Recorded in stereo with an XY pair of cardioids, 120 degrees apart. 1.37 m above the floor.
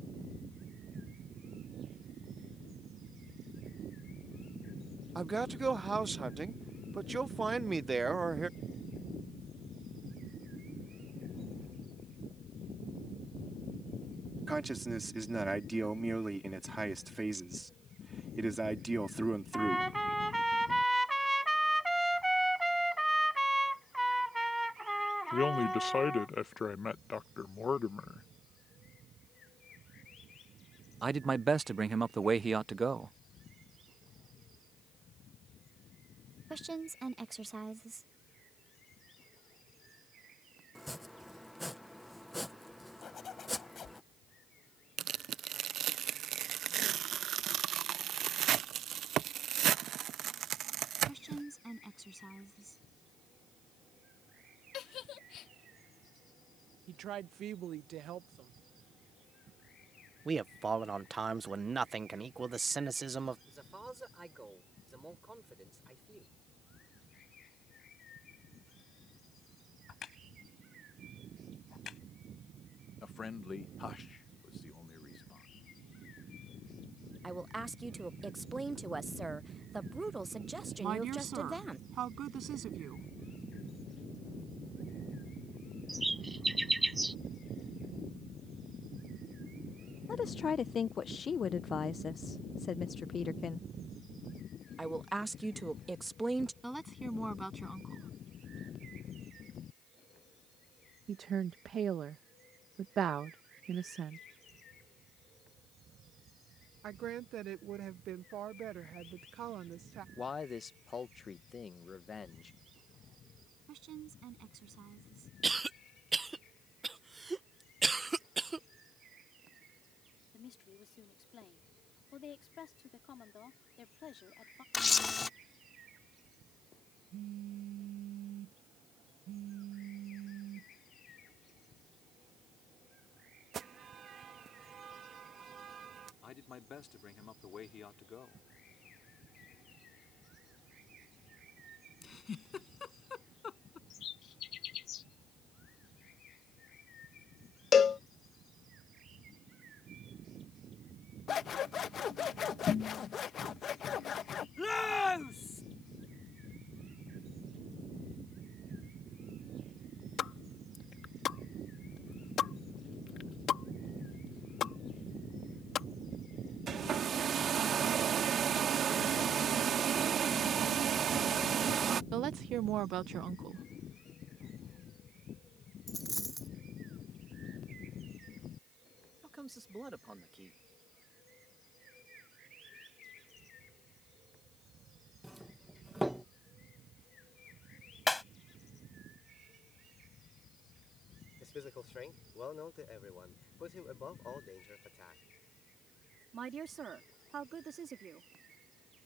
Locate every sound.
5.2 s a man speaking: 20° right
14.5 s a man speaking: 15° right
19.5 s a trumpet: 5° right
25.3 s a man speaking: 30° left
31.0 s a man speaking: 25° right
36.5 s a woman speaking: 20° right
40.8 s chopping: 5° left
43.0 s a zipper: 45° left
45.0 s tearing paper: 60° right
51.1 s a woman speaking: 10° right
54.7 s a giggle: 65° left
56.9 s a woman speaking: 65° right
60.2 s a man speaking: 30° right
63.5 s a man speaking: 10° right
69.9 s a crack: 55° left
73.0 s a man speaking: 35° left
77.2 s a woman speaking: 15° right
80.8 s a woman speaking: 60° right
85.9 s a bird: 10° right
90.1 s a woman speaking: 40° left
94.8 s a woman speaking: 10° right
96.6 s a woman speaking: straight ahead
101.1 s a woman speaking: 50° right
106.8 s a woman speaking: 65° right
110.2 s a man speaking: 35° left
113.7 s a woman speaking: 65° right
115.4 s a cough: 20° right
120.3 s a woman speaking: 50° left
124.7 s a camera shutter: 25° left
127.1 s a phone buzzing: 65° right
133.5 s an alarm: 45° right
136.2 s a man speaking: 45° left
142.0 s a giggle: 35° left
143.9 s a bird: 65° left
147.7 s a cowbell: 40° left
151.3 s scissors: 50° left
154.6 s a shout: 20° left
160.2 s a pop: 55° left
166.7 s a hair dryer: 50° right
172.1 s a woman speaking: 65° right
175.9 s a dropped coin: 10° right
179.2 s a man speaking: 15° right
185.2 s a doorbell: 5° right
188.1 s breaking glass: 15° left
191.4 s a man speaking: 40° left
196.3 s a woman speaking: 45° right